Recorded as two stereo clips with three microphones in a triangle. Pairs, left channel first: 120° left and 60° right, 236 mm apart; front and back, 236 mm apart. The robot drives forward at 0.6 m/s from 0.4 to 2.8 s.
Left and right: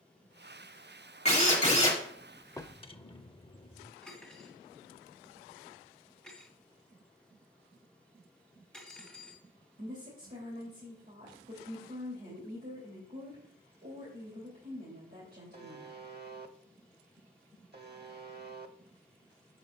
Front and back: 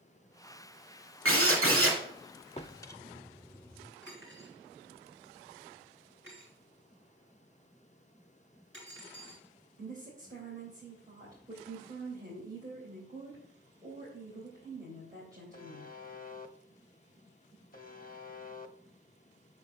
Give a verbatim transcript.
In this experiment, C five would confirm him either in a good or evil opinion of that gentleman.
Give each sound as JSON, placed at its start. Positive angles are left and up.
{"t": 1.2, "sound": "a drill", "azimuth_deg": 180, "distance_m": 2.0}
{"t": 2.6, "sound": "a drawer", "azimuth_deg": 50, "distance_m": 0.6}
{"t": 4.0, "sound": "cutlery clinking", "azimuth_deg": -155, "distance_m": 3.0}
{"t": 9.8, "sound": "a woman speaking", "azimuth_deg": -110, "distance_m": 3.0}
{"t": 15.5, "sound": "a buzzer", "azimuth_deg": -35, "distance_m": 0.7}